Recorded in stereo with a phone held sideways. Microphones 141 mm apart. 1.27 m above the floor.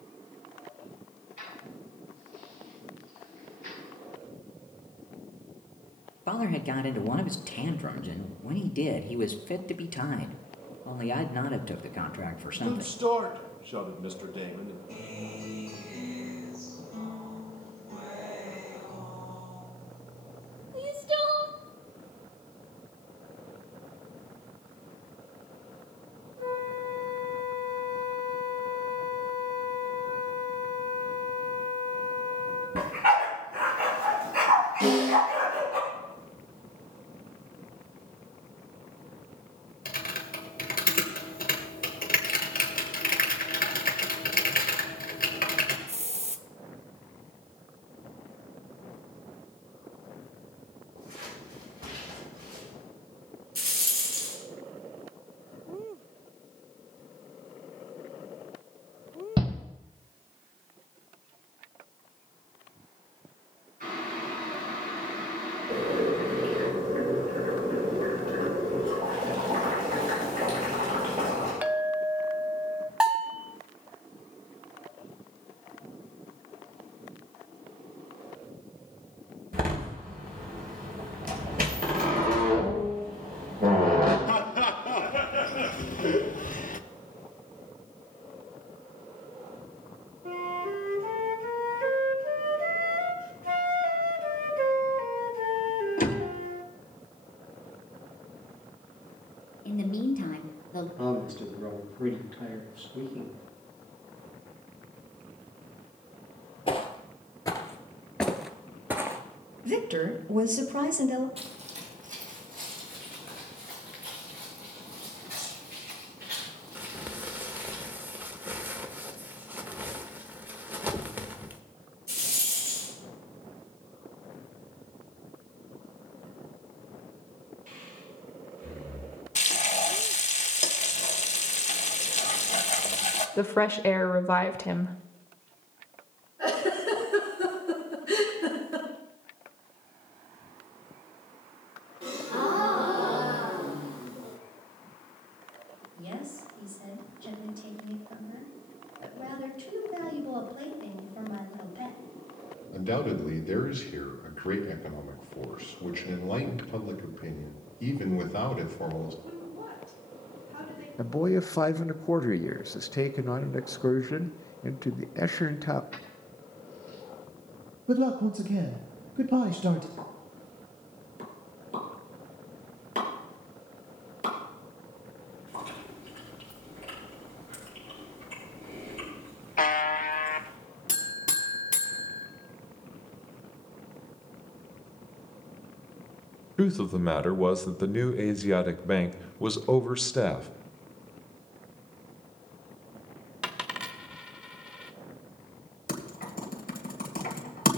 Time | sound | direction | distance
1.4 | keys jangling | 65° right (ahead or behind) | 8.5 m
6.3 | a man speaking | 60° left (ahead or behind) | 1.2 m
12.6 | a man speaking | 35° right (ahead or behind) | 1.6 m
14.9 | a guitar | 85° right | 8 m
20.7 | crying | 35° right (ahead or behind) | 0.7 m
26.4 | a flute | 30° right (ahead or behind) | 4 m
32.8 | a dog barking | 80° right | 4 m
34.8 | a snare drum | 60° right (ahead or behind) | 8 m
39.9 | typing on a keyboard | 70° left (ahead or behind) | 1.6 m
45.9 | a hiss | 45° right (ahead or behind) | 0.7 m
51.0 | scissors | 75° right (ahead or behind) | 6.5 m
53.5 | a rattle | 75° right (ahead or behind) | 3 m
59.4 | a shout | 30° right (ahead or behind) | 1.1 m
63.8 | boiling | 65° right (ahead or behind) | 4.5 m
65.7 | boiling | 75° right (ahead or behind) | 7 m
71.6 | a clink | 10° right (ahead or behind) | 0.5 m
73.0 | a bell | 5° right (ahead or behind) | 1.6 m
79.5 | a door slam | 70° right (ahead or behind) | 3.5 m
84.3 | laughter | 60° left (ahead or behind) | 1.0 m
90.2 | a flute | 65° right (ahead or behind) | 1.6 m
96.0 | a door slam | 60° left (ahead or behind) | 1.4 m
99.7 | a woman speaking | 65° left (ahead or behind) | 1.3 m
101.0 | a man speaking | 65° right (ahead or behind) | 6 m
106.7 | footsteps | 35° left (ahead or behind) | 1.6 m
109.7 | a woman speaking | 60° right (ahead or behind) | 1.5 m
111.4 | footsteps | 40° right (ahead or behind) | 2 m
116.8 | crumpling | 10° right (ahead or behind) | 1.0 m
122.1 | a rattle | 90° right | 8 m
127.7 | breathing | 60° right (ahead or behind) | 2 m
129.3 | frying | 55° left (ahead or behind) | 0.7 m
133.4 | a woman speaking | 15° left (ahead or behind) | 0.7 m
136.4 | a giggle | 20° right (ahead or behind) | 6 m
142.0 | a gasp | 40° right (ahead or behind) | 2.5 m
145.9 | a woman speaking | 65° right (ahead or behind) | 4 m
152.7 | a man speaking | 55° left (ahead or behind) | 2 m
159.2 | a woman speaking | 80° right | 5.5 m
161.0 | a man speaking | 20° left (ahead or behind) | 0.6 m
165.9 | keys jangling | 15° left (ahead or behind) | 3.5 m
167.9 | a man speaking | 65° right (ahead or behind) | 0.8 m
170.0 | a pop | 60° right (ahead or behind) | 3 m
175.5 | chewing | 45° right (ahead or behind) | 6 m
179.6 | a buzzer | 65° left (ahead or behind) | 0.5 m
180.9 | a buzzer | 55° left (ahead or behind) | 1.7 m
186.6 | a man speaking | 5° left (ahead or behind) | 0.7 m
193.4 | a dropped coin | 5° right (ahead or behind) | 0.8 m
195.9 | typing on a keyboard | 70° left (ahead or behind) | 1.9 m